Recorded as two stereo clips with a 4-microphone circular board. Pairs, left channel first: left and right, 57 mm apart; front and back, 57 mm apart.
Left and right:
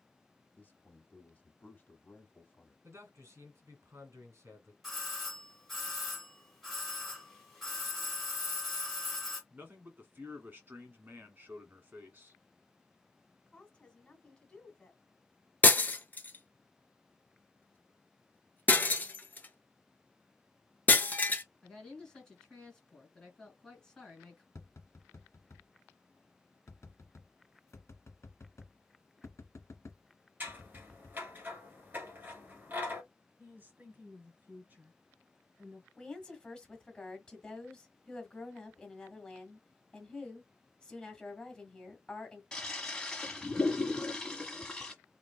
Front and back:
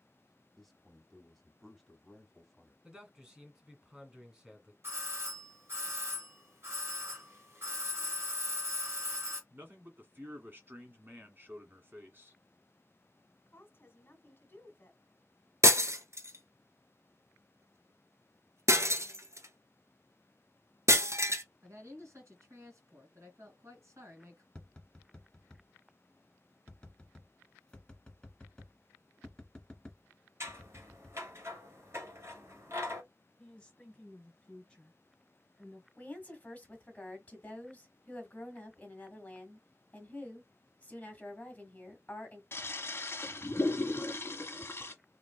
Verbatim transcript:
At this point, there was a burst of rifle fire. The doctor seemed to be pondering sadly. Nothing but the fear of a strange man showed in her face. Cost has nothing to do with it. I got into such a transport that I felt quite sorry my... He is thinking of the future. And the... We answer first with regard to those who have grown up in another land and who, soon after arriving here, are in...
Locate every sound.
0.6 s a man speaking: 85° left, 1.5 m
2.8 s a man speaking: 105° right, 2.0 m
4.8 s a doorbell: straight behind, 3 m
9.5 s a man speaking: 135° right, 1.7 m
13.5 s a woman speaking: 25° left, 1.5 m
15.6 s breaking glass: 150° left, 0.9 m
21.6 s a woman speaking: 165° left, 2.5 m
24.6 s tapping: 75° left, 1.3 m
30.4 s scissors: 145° right, 1.8 m
33.4 s a woman speaking: 70° right, 1.5 m
36.0 s a woman speaking: 35° left, 1.5 m
42.5 s a toilet flushing: 20° left, 1.2 m